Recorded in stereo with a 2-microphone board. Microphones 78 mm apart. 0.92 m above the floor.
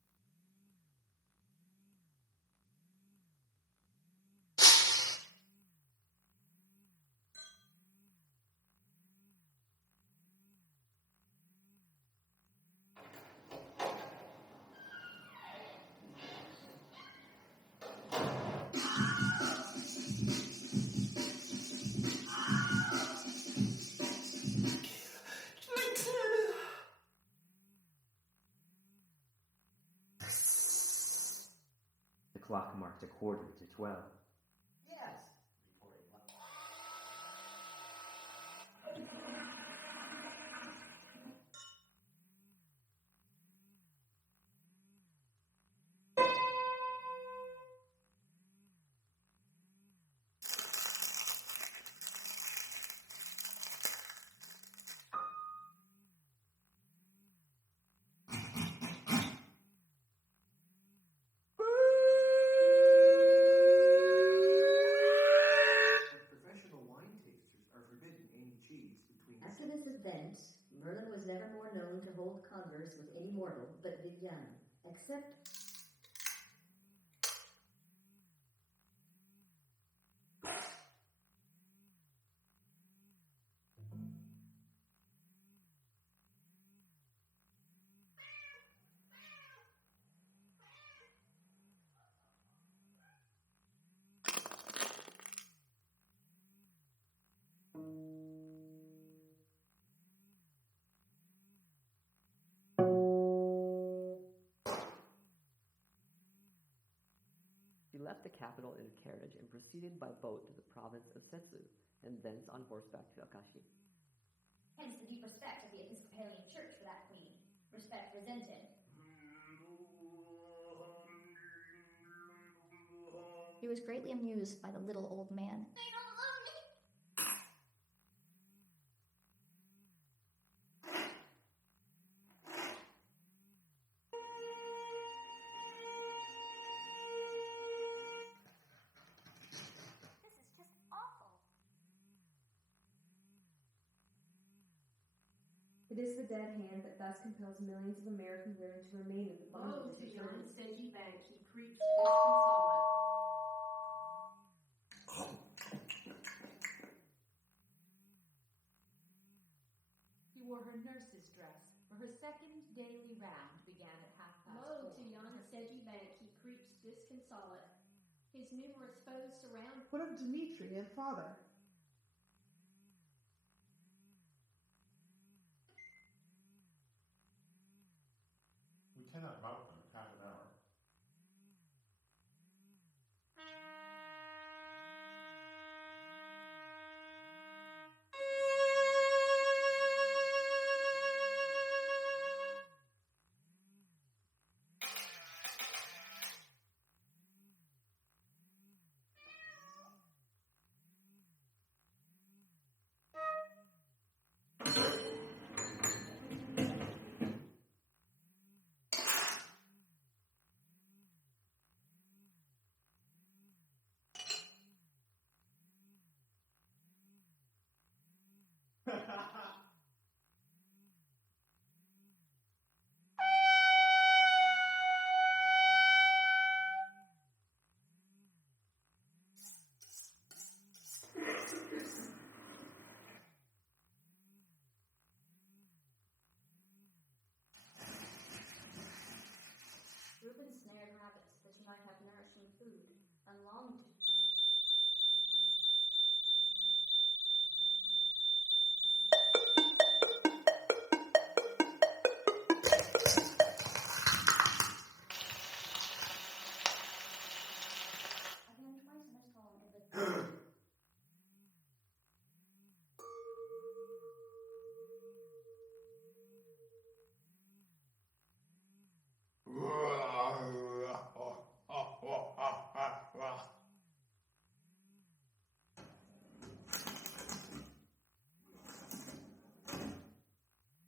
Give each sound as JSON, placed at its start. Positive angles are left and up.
{"t": 4.6, "sound": "breaking glass", "side_deg": 55, "distance_m": 0.8}
{"t": 7.3, "sound": "a clink", "side_deg": -35, "distance_m": 5.0}
{"t": 13.0, "sound": "a door slam", "side_deg": -10, "distance_m": 5.5}
{"t": 18.7, "sound": "a scream", "side_deg": -65, "distance_m": 4.5}
{"t": 24.8, "sound": "a sneeze", "side_deg": 0, "distance_m": 2.0}
{"t": 30.2, "sound": "a hiss", "side_deg": -50, "distance_m": 1.5}
{"t": 32.4, "sound": "a man speaking", "side_deg": 55, "distance_m": 0.8}
{"t": 34.8, "sound": "a man speaking", "side_deg": 60, "distance_m": 5.5}
{"t": 36.3, "sound": "a hair dryer", "side_deg": 90, "distance_m": 1.0}
{"t": 38.8, "sound": "a toilet flushing", "side_deg": -25, "distance_m": 1.1}
{"t": 41.5, "sound": "a clink", "side_deg": -45, "distance_m": 2.0}
{"t": 46.2, "sound": "a piano", "side_deg": -40, "distance_m": 5.0}
{"t": 50.4, "sound": "chopping", "side_deg": -45, "distance_m": 0.6}
{"t": 55.1, "sound": "a piano", "side_deg": 10, "distance_m": 4.0}
{"t": 58.3, "sound": "a zipper", "side_deg": 55, "distance_m": 5.0}
{"t": 61.6, "sound": "a scream", "side_deg": -30, "distance_m": 0.5}
{"t": 66.1, "sound": "a man speaking", "side_deg": 45, "distance_m": 2.5}
{"t": 69.4, "sound": "a woman speaking", "side_deg": 75, "distance_m": 3.0}
{"t": 75.5, "sound": "a camera shutter", "side_deg": -10, "distance_m": 1.7}
{"t": 80.4, "sound": "a crack", "side_deg": -30, "distance_m": 3.5}
{"t": 83.8, "sound": "a ringtone", "side_deg": 40, "distance_m": 1.6}
{"t": 88.2, "sound": "a cat meowing", "side_deg": -80, "distance_m": 3.5}
{"t": 94.2, "sound": "crushing", "side_deg": -15, "distance_m": 0.5}
{"t": 97.7, "sound": "a guitar", "side_deg": -15, "distance_m": 1.9}
{"t": 102.8, "sound": "a guitar", "side_deg": -20, "distance_m": 1.1}
{"t": 104.7, "sound": "an explosion", "side_deg": 70, "distance_m": 4.5}
{"t": 107.9, "sound": "a man speaking", "side_deg": 20, "distance_m": 0.7}
{"t": 114.8, "sound": "a woman speaking", "side_deg": -30, "distance_m": 6.0}
{"t": 118.9, "sound": "singing", "side_deg": 45, "distance_m": 4.5}
{"t": 123.6, "sound": "a woman speaking", "side_deg": -10, "distance_m": 0.9}
{"t": 125.8, "sound": "crying", "side_deg": -80, "distance_m": 1.3}
{"t": 127.2, "sound": "a dropped coin", "side_deg": 30, "distance_m": 0.9}
{"t": 130.8, "sound": "a rattle", "side_deg": 45, "distance_m": 1.5}
{"t": 134.1, "sound": "a violin", "side_deg": 30, "distance_m": 0.9}
{"t": 138.3, "sound": "tearing paper", "side_deg": 55, "distance_m": 2.0}
{"t": 140.2, "sound": "a woman speaking", "side_deg": -45, "distance_m": 0.9}
{"t": 145.9, "sound": "a woman speaking", "side_deg": -65, "distance_m": 1.6}
{"t": 149.4, "sound": "a woman speaking", "side_deg": -35, "distance_m": 6.5}
{"t": 151.8, "sound": "a chime", "side_deg": -75, "distance_m": 1.1}
{"t": 154.9, "sound": "chewing", "side_deg": 35, "distance_m": 1.3}
{"t": 160.3, "sound": "a woman speaking", "side_deg": -65, "distance_m": 2.0}
{"t": 164.5, "sound": "a woman speaking", "side_deg": -10, "distance_m": 2.5}
{"t": 169.9, "sound": "a woman speaking", "side_deg": -50, "distance_m": 0.8}
{"t": 175.7, "sound": "a microwave", "side_deg": 55, "distance_m": 2.5}
{"t": 178.9, "sound": "a man speaking", "side_deg": 80, "distance_m": 3.5}
{"t": 183.4, "sound": "a trumpet", "side_deg": -20, "distance_m": 2.5}
{"t": 188.1, "sound": "a violin", "side_deg": 5, "distance_m": 0.6}
{"t": 194.8, "sound": "a camera shutter", "side_deg": -15, "distance_m": 3.5}
{"t": 199.2, "sound": "a cat meowing", "side_deg": -25, "distance_m": 6.5}
{"t": 203.1, "sound": "a flute", "side_deg": -10, "distance_m": 1.2}
{"t": 204.6, "sound": "a bell", "side_deg": -25, "distance_m": 1.7}
{"t": 208.9, "sound": "crumpling", "side_deg": 35, "distance_m": 2.5}
{"t": 214.2, "sound": "a clink", "side_deg": -10, "distance_m": 1.1}
{"t": 218.9, "sound": "laughter", "side_deg": 30, "distance_m": 1.9}
{"t": 223.2, "sound": "a trumpet", "side_deg": -5, "distance_m": 0.7}
{"t": 229.4, "sound": "cutlery clinking", "side_deg": 55, "distance_m": 5.0}
{"t": 231.0, "sound": "a cough", "side_deg": 30, "distance_m": 3.5}
{"t": 237.5, "sound": "crumpling", "side_deg": -50, "distance_m": 6.5}
{"t": 240.2, "sound": "a woman speaking", "side_deg": 55, "distance_m": 3.0}
{"t": 244.0, "sound": "a fire alarm", "side_deg": -50, "distance_m": 4.0}
{"t": 249.1, "sound": "a ringtone", "side_deg": -35, "distance_m": 0.5}
{"t": 252.6, "sound": "tearing paper", "side_deg": -50, "distance_m": 1.1}
{"t": 255.1, "sound": "frying", "side_deg": 10, "distance_m": 0.9}
{"t": 258.5, "sound": "a woman speaking", "side_deg": -20, "distance_m": 5.0}
{"t": 259.9, "sound": "a gasp", "side_deg": -45, "distance_m": 2.0}
{"t": 263.0, "sound": "a clink", "side_deg": -85, "distance_m": 1.9}
{"t": 269.5, "sound": "laughter", "side_deg": -15, "distance_m": 1.4}
{"t": 275.8, "sound": "a cupboard door", "side_deg": 35, "distance_m": 1.4}